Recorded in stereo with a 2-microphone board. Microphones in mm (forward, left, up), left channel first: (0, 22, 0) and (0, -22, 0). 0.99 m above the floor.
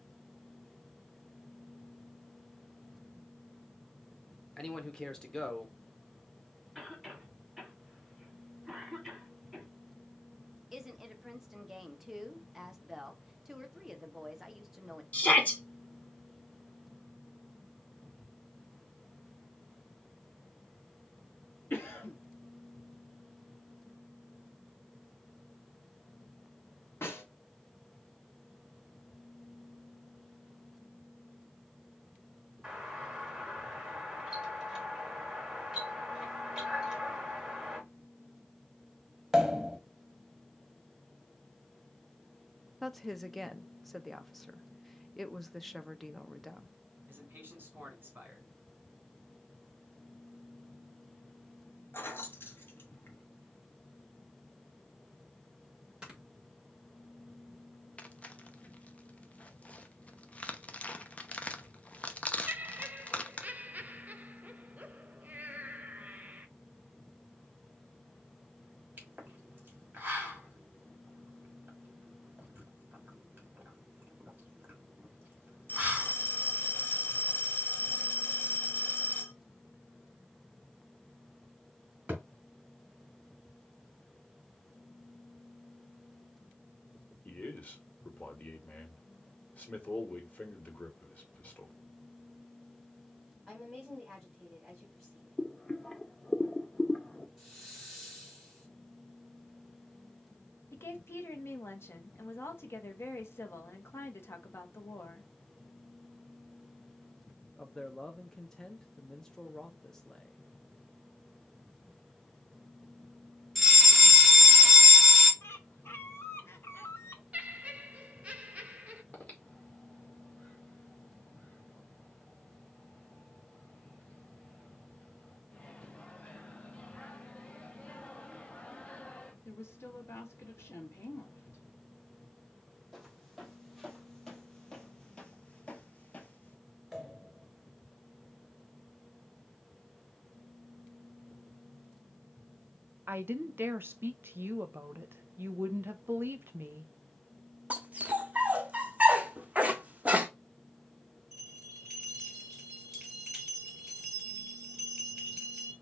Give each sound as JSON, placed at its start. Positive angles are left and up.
{"t": 4.6, "sound": "a man speaking", "side_deg": 15, "distance_m": 0.9}
{"t": 6.8, "sound": "a cough", "side_deg": 0, "distance_m": 2.5}
{"t": 10.7, "sound": "a woman speaking", "side_deg": -10, "distance_m": 0.8}
{"t": 15.1, "sound": "a shout", "side_deg": 35, "distance_m": 1.2}
{"t": 21.7, "sound": "a cough", "side_deg": 60, "distance_m": 1.4}
{"t": 27.0, "sound": "a snare drum", "side_deg": 65, "distance_m": 1.6}
{"t": 32.6, "sound": "a doorbell", "side_deg": -20, "distance_m": 2.5}
{"t": 39.3, "sound": "a pop", "side_deg": -10, "distance_m": 0.7}
{"t": 42.8, "sound": "a woman speaking", "side_deg": 0, "distance_m": 0.5}
{"t": 47.1, "sound": "a man speaking", "side_deg": -45, "distance_m": 2.0}
{"t": 51.9, "sound": "keys jangling", "side_deg": 55, "distance_m": 1.0}
{"t": 56.0, "sound": "snoring", "side_deg": -20, "distance_m": 1.7}
{"t": 58.0, "sound": "tearing paper", "side_deg": 30, "distance_m": 0.6}
{"t": 62.5, "sound": "laughter", "side_deg": -40, "distance_m": 0.5}
{"t": 69.0, "sound": "a pop", "side_deg": -40, "distance_m": 1.8}
{"t": 75.7, "sound": "a bell", "side_deg": 50, "distance_m": 0.5}
{"t": 82.1, "sound": "a thud", "side_deg": -40, "distance_m": 2.0}
{"t": 87.2, "sound": "a man speaking", "side_deg": 35, "distance_m": 1.3}
{"t": 93.5, "sound": "a woman speaking", "side_deg": 5, "distance_m": 1.9}
{"t": 95.4, "sound": "boiling", "side_deg": 10, "distance_m": 0.5}
{"t": 97.4, "sound": "a hiss", "side_deg": -5, "distance_m": 1.8}
{"t": 100.7, "sound": "a woman speaking", "side_deg": 65, "distance_m": 1.0}
{"t": 107.6, "sound": "a man speaking", "side_deg": 10, "distance_m": 0.5}
{"t": 113.5, "sound": "a fire alarm", "side_deg": 0, "distance_m": 1.1}
{"t": 115.4, "sound": "a bird", "side_deg": 65, "distance_m": 0.7}
{"t": 117.3, "sound": "laughter", "side_deg": -30, "distance_m": 0.9}
{"t": 119.1, "sound": "breathing", "side_deg": 35, "distance_m": 1.4}
{"t": 125.5, "sound": "a microwave", "side_deg": 25, "distance_m": 0.5}
{"t": 129.4, "sound": "a woman speaking", "side_deg": 75, "distance_m": 1.6}
{"t": 132.9, "sound": "footsteps", "side_deg": 0, "distance_m": 1.9}
{"t": 136.9, "sound": "a pop", "side_deg": -5, "distance_m": 2.5}
{"t": 143.1, "sound": "a woman speaking", "side_deg": -60, "distance_m": 0.5}
{"t": 147.7, "sound": "a dog barking", "side_deg": -35, "distance_m": 0.6}
{"t": 151.3, "sound": "a bell", "side_deg": -10, "distance_m": 2.5}